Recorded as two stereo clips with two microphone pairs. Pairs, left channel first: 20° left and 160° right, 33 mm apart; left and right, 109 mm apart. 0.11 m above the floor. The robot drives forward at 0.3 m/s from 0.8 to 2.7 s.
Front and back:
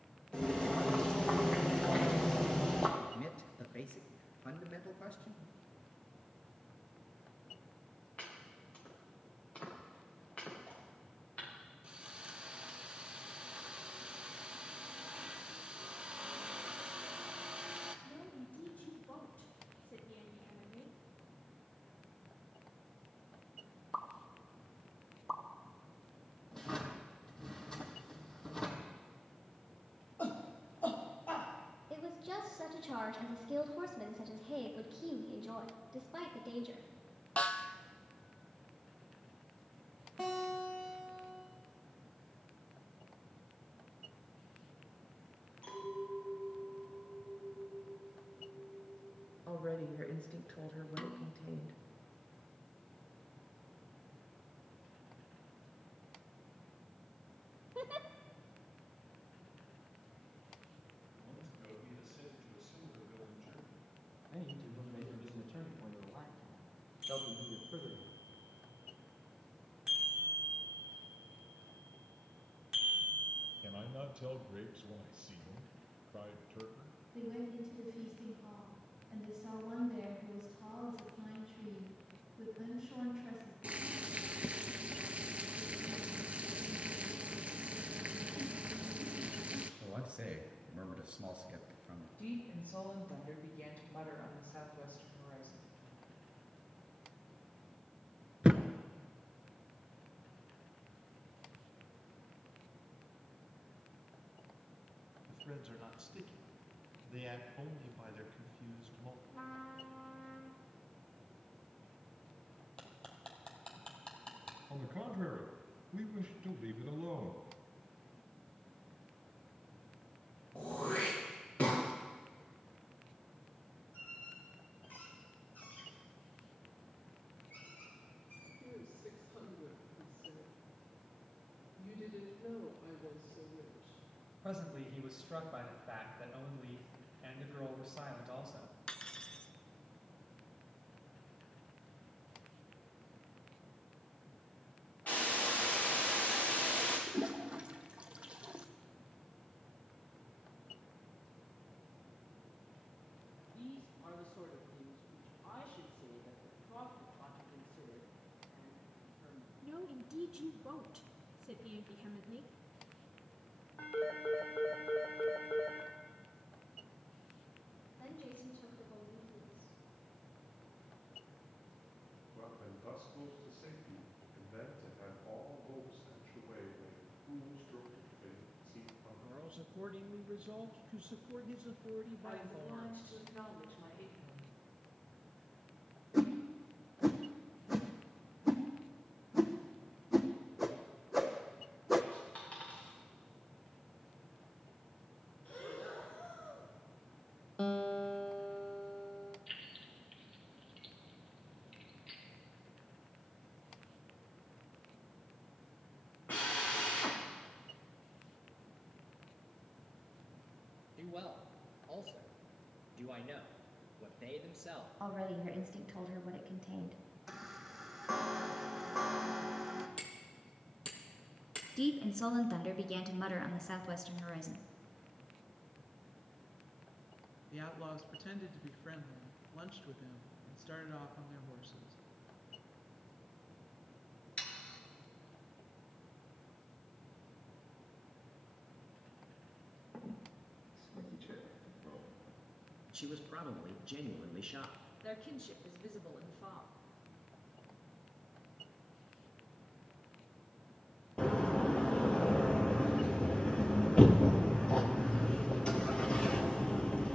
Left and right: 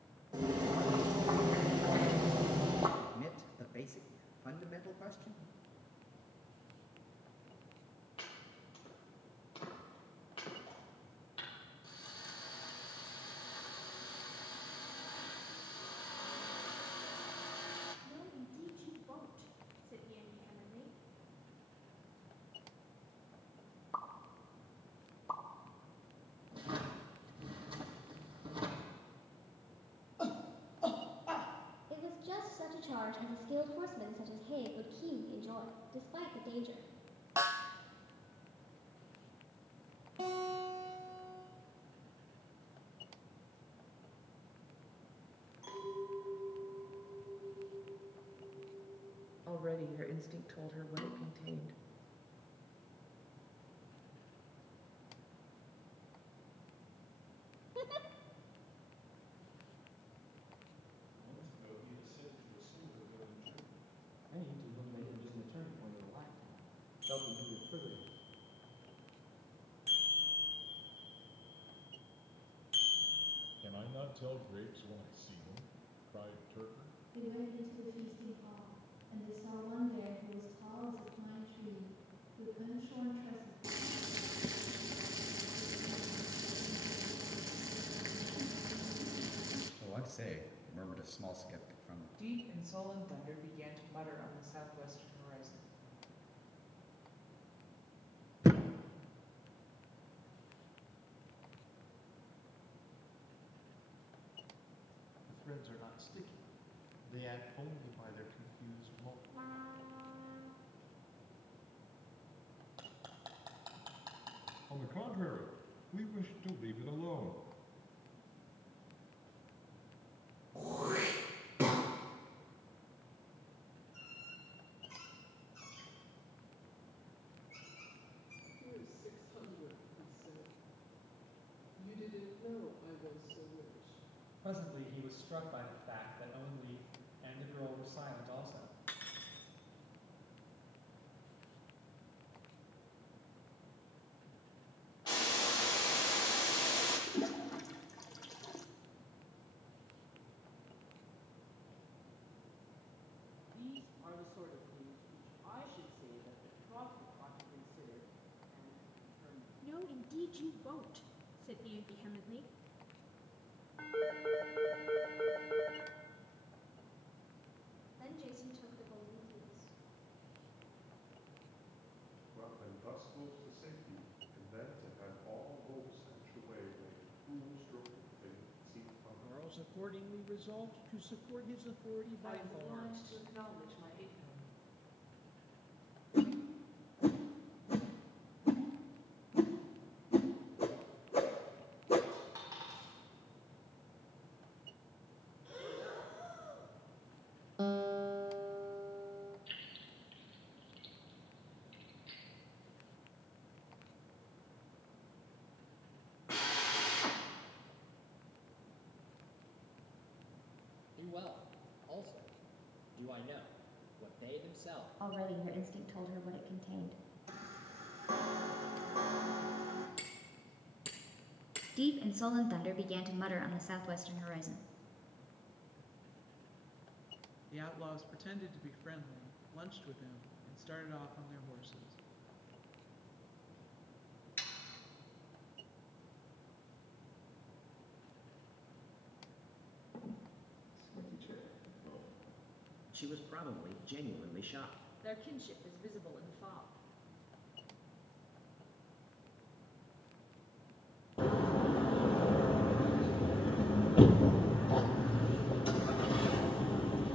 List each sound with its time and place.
0.3 s boiling: 45° right, 3.5 m; by 2.9 s 50° right, 3 m
3.0 s a man speaking: 35° left, 1.9 m
8.2 s chopping: 60° left, 7 m
11.8 s sawing: 135° left, 1.6 m
18.1 s a woman speaking: 15° right, 6 m
23.9 s a pop: 105° left, 1.2 m
26.5 s a drawer: 60° right, 2.5 m
30.2 s a shout: 10° left, 4 m
31.9 s a woman speaking: 75° right, 4.5 m
37.4 s a snare drum: 25° right, 0.7 m
40.2 s a guitar: 70° right, 6 m
45.6 s a clink: 30° right, 4 m
49.5 s a woman speaking: 5° left, 1.9 m
51.0 s a snare drum: 45° left, 0.6 m
57.8 s a giggle: 130° right, 1.0 m
61.1 s a man speaking: 85° right, 8 m
64.3 s a man speaking: 55° right, 4.5 m
67.0 s a chime: 95° right, 3 m
73.6 s a man speaking: 115° right, 2 m
77.1 s a woman speaking: 90° right, 6 m
83.6 s boiling: 135° right, 0.9 m
89.8 s a man speaking: 175° left, 1.9 m
92.2 s a woman speaking: 10° right, 5.5 m
98.4 s a thud: 130° right, 0.8 m
105.3 s a man speaking: 130° left, 3 m
109.3 s a trumpet: 55° right, 2 m
112.8 s cutlery clinking: 45° right, 2.5 m
114.7 s a man speaking: 155° left, 2.5 m
120.5 s throat clearing: 20° right, 7 m
123.9 s a squeak: 25° left, 4.5 m
128.6 s a woman speaking: 60° left, 9 m
134.4 s a man speaking: 90° right, 4 m
138.9 s cutlery clinking: 35° left, 0.7 m
145.1 s a hiss: 40° left, 9.5 m
147.1 s a toilet flushing: 140° left, 1.1 m
153.5 s a man speaking: 25° right, 4.5 m
159.6 s a woman speaking: 155° left, 1.1 m
163.8 s a phone ringing: 15° left, 2.5 m
168.0 s a woman speaking: 5° right, 4.5 m
172.3 s a man speaking: 20° right, 7.5 m
179.2 s a man speaking: 170° right, 1.2 m
182.2 s a woman speaking: 10° left, 8.5 m
186.1 s a whoosh: 105° left, 1.4 m
192.1 s a dropped coin: 30° right, 7.5 m
195.4 s breathing: 15° right, 3 m
197.6 s a guitar: 40° right, 1.2 m
199.5 s keys jangling: 80° right, 2.5 m
206.3 s a drill: 25° left, 3.5 m
211.0 s a man speaking: 95° right, 1.7 m
215.0 s a woman speaking: 110° right, 3 m
217.3 s a chime: 80° right, 2.0 m
220.0 s hammering: 70° left, 3 m
221.8 s a woman speaking: 25° right, 1.3 m
227.5 s a woman speaking: 10° left, 1.3 m
234.4 s sawing: 30° left, 2 m
239.9 s a squeak: 90° left, 3.5 m
242.9 s a man speaking: 140° right, 1.6 m
245.0 s a woman speaking: 30° left, 1.7 m
251.2 s a door slam: 65° left, 1.9 m